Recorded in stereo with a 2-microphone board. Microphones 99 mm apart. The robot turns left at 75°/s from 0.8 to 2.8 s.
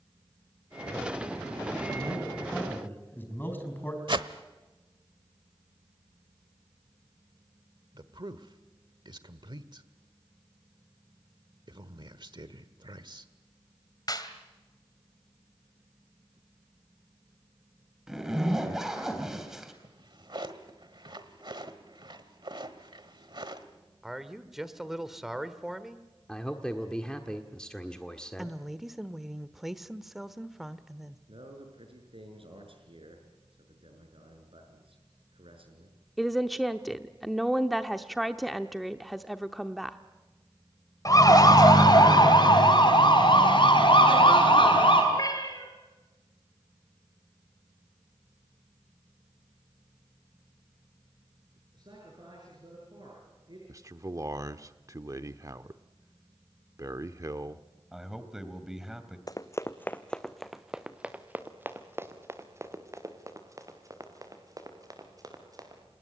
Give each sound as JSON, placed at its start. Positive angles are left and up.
{"t": 1.9, "sound": "a man speaking", "azimuth_deg": -135, "distance_m": 4.5}
{"t": 4.1, "sound": "a whoosh", "side_deg": -60, "distance_m": 0.9}
{"t": 7.9, "sound": "a man speaking", "side_deg": -55, "distance_m": 1.4}
{"t": 14.1, "sound": "a clap", "side_deg": 45, "distance_m": 2.0}
{"t": 18.1, "sound": "a zipper", "side_deg": -5, "distance_m": 3.0}
{"t": 19.8, "sound": "a drawer", "side_deg": -55, "distance_m": 1.5}
{"t": 24.0, "sound": "a man speaking", "side_deg": -5, "distance_m": 1.2}
{"t": 26.3, "sound": "a man speaking", "side_deg": 10, "distance_m": 1.5}
{"t": 28.4, "sound": "a woman speaking", "side_deg": 0, "distance_m": 1.0}
{"t": 31.3, "sound": "a man speaking", "side_deg": -70, "distance_m": 5.5}
{"t": 36.2, "sound": "a woman speaking", "side_deg": 0, "distance_m": 0.7}
{"t": 41.0, "sound": "a siren", "side_deg": 40, "distance_m": 3.0}
{"t": 45.1, "sound": "a cat meowing", "side_deg": 40, "distance_m": 3.5}
{"t": 51.7, "sound": "a man speaking", "side_deg": -50, "distance_m": 7.0}
{"t": 53.7, "sound": "a man speaking", "side_deg": -35, "distance_m": 0.8}
{"t": 57.9, "sound": "a man speaking", "side_deg": -5, "distance_m": 2.5}
{"t": 59.3, "sound": "running footsteps", "side_deg": 40, "distance_m": 1.2}